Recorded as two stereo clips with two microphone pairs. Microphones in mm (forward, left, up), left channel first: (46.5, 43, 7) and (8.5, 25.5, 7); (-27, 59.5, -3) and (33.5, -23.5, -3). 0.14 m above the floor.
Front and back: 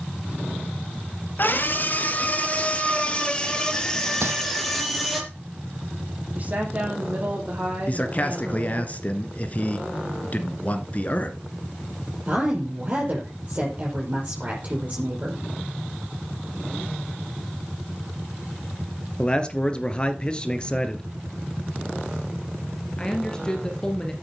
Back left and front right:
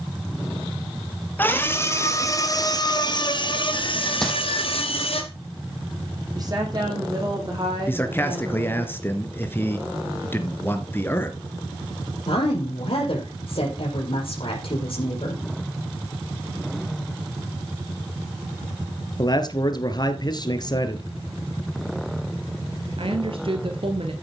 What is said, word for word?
He sat down in the middle of the hive. He sarcastically asked him if he didn't want the earth. Fine weather, said every muskrat to his neighbor. The last words were high-pitched and excited. I understood the fulminant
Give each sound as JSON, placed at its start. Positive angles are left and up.
{"t": 1.4, "sound": "a scream", "azimuth_deg": 55, "distance_m": 3.0}
{"t": 4.2, "sound": "crumpling", "azimuth_deg": -150, "distance_m": 2.5}
{"t": 6.3, "sound": "a woman speaking", "azimuth_deg": -105, "distance_m": 6.5}
{"t": 7.9, "sound": "a man speaking", "azimuth_deg": 65, "distance_m": 2.5}
{"t": 12.3, "sound": "a woman speaking", "azimuth_deg": 150, "distance_m": 5.0}
{"t": 19.2, "sound": "a man speaking", "azimuth_deg": 85, "distance_m": 2.0}
{"t": 23.0, "sound": "a woman speaking", "azimuth_deg": -45, "distance_m": 2.0}